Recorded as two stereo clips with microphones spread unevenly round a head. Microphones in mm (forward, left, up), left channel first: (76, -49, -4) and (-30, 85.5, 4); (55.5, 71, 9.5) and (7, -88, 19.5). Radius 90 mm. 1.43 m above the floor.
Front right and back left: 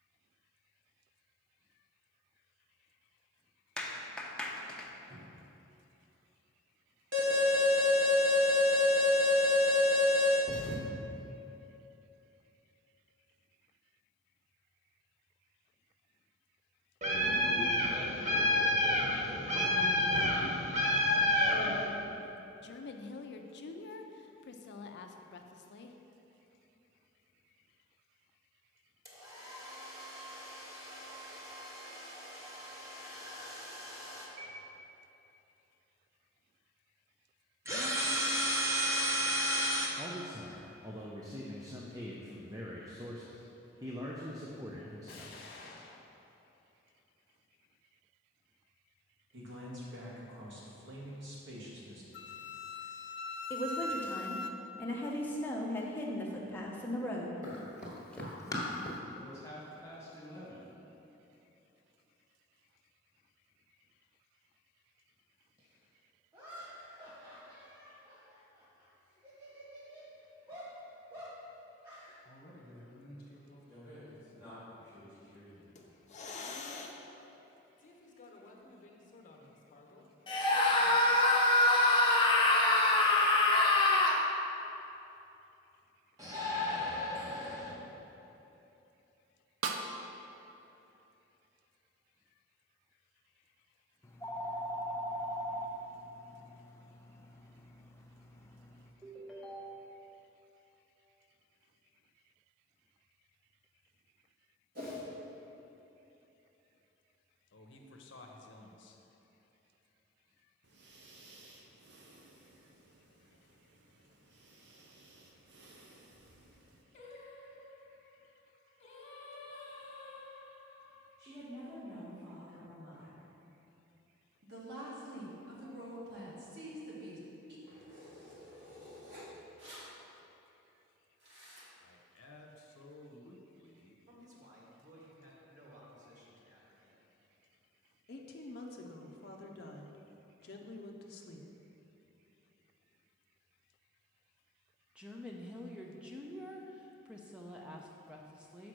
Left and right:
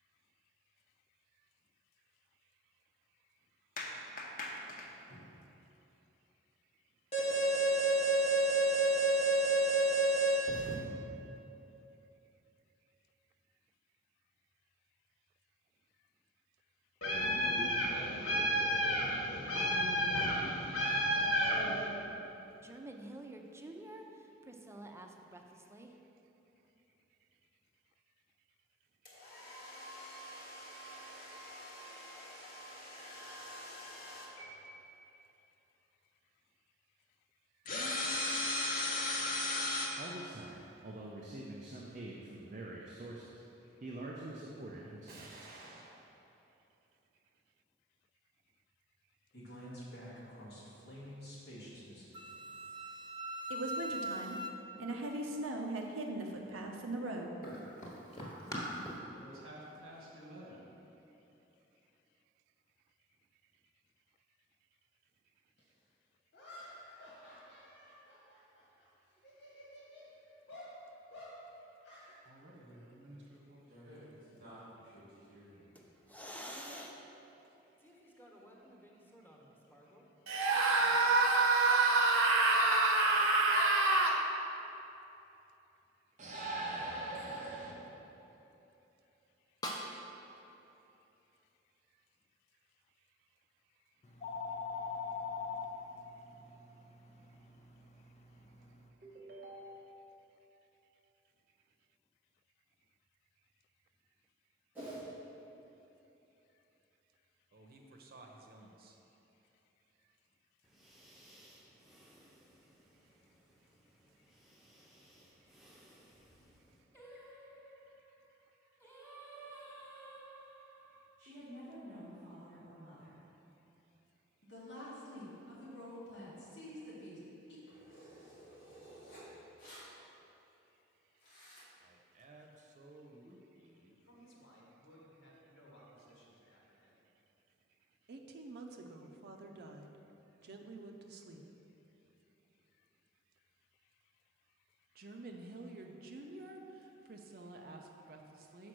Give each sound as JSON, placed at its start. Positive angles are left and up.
{"t": 3.8, "sound": "a clap", "azimuth_deg": 35, "distance_m": 0.9}
{"t": 5.1, "sound": "a cupboard door", "azimuth_deg": 110, "distance_m": 2.5}
{"t": 7.1, "sound": "an alarm", "azimuth_deg": 130, "distance_m": 1.7}
{"t": 10.5, "sound": "a thud", "azimuth_deg": -60, "distance_m": 1.1}
{"t": 17.0, "sound": "a scream", "azimuth_deg": 80, "distance_m": 1.8}
{"t": 22.6, "sound": "a woman speaking", "azimuth_deg": -30, "distance_m": 0.6}
{"t": 29.1, "sound": "a hair dryer", "azimuth_deg": 65, "distance_m": 1.4}
{"t": 34.4, "sound": "a piano", "azimuth_deg": 105, "distance_m": 2.0}
{"t": 37.6, "sound": "a drill", "azimuth_deg": 65, "distance_m": 1.0}
{"t": 40.0, "sound": "a man speaking", "azimuth_deg": -160, "distance_m": 0.5}
{"t": 45.1, "sound": "an explosion", "azimuth_deg": -85, "distance_m": 1.1}
{"t": 49.3, "sound": "a man speaking", "azimuth_deg": 115, "distance_m": 2.0}
{"t": 52.1, "sound": "a flute", "azimuth_deg": -40, "distance_m": 0.5}
{"t": 53.5, "sound": "a woman speaking", "azimuth_deg": -130, "distance_m": 0.8}
{"t": 57.4, "sound": "running footsteps", "azimuth_deg": 70, "distance_m": 2.0}
{"t": 59.1, "sound": "a man speaking", "azimuth_deg": -130, "distance_m": 1.6}
{"t": 65.6, "sound": "laughter", "azimuth_deg": 65, "distance_m": 1.6}
{"t": 72.2, "sound": "a man speaking", "azimuth_deg": -95, "distance_m": 1.0}
{"t": 73.7, "sound": "a man speaking", "azimuth_deg": -150, "distance_m": 2.5}
{"t": 75.8, "sound": "a hiss", "azimuth_deg": -5, "distance_m": 0.7}
{"t": 77.8, "sound": "a man speaking", "azimuth_deg": -5, "distance_m": 1.2}
{"t": 80.3, "sound": "a scream", "azimuth_deg": -120, "distance_m": 1.1}
{"t": 86.2, "sound": "a shout", "azimuth_deg": -160, "distance_m": 1.2}
{"t": 89.6, "sound": "a snare drum", "azimuth_deg": 145, "distance_m": 0.5}
{"t": 94.0, "sound": "a phone ringing", "azimuth_deg": 25, "distance_m": 0.6}
{"t": 99.0, "sound": "a ringtone", "azimuth_deg": -145, "distance_m": 0.9}
{"t": 104.8, "sound": "a whoosh", "azimuth_deg": 170, "distance_m": 2.0}
{"t": 107.5, "sound": "a man speaking", "azimuth_deg": -80, "distance_m": 0.8}
{"t": 110.6, "sound": "breathing", "azimuth_deg": 165, "distance_m": 0.7}
{"t": 116.9, "sound": "singing", "azimuth_deg": -5, "distance_m": 1.4}
{"t": 121.2, "sound": "a woman speaking", "azimuth_deg": -160, "distance_m": 2.0}
{"t": 124.4, "sound": "a woman speaking", "azimuth_deg": 105, "distance_m": 2.0}
{"t": 127.7, "sound": "keys jangling", "azimuth_deg": 105, "distance_m": 2.0}
{"t": 129.6, "sound": "keys jangling", "azimuth_deg": 125, "distance_m": 1.8}
{"t": 131.8, "sound": "a man speaking", "azimuth_deg": -60, "distance_m": 0.8}
{"t": 134.1, "sound": "a man speaking", "azimuth_deg": 80, "distance_m": 1.7}
{"t": 138.1, "sound": "a woman speaking", "azimuth_deg": -85, "distance_m": 0.6}
{"t": 144.9, "sound": "a woman speaking", "azimuth_deg": -150, "distance_m": 0.5}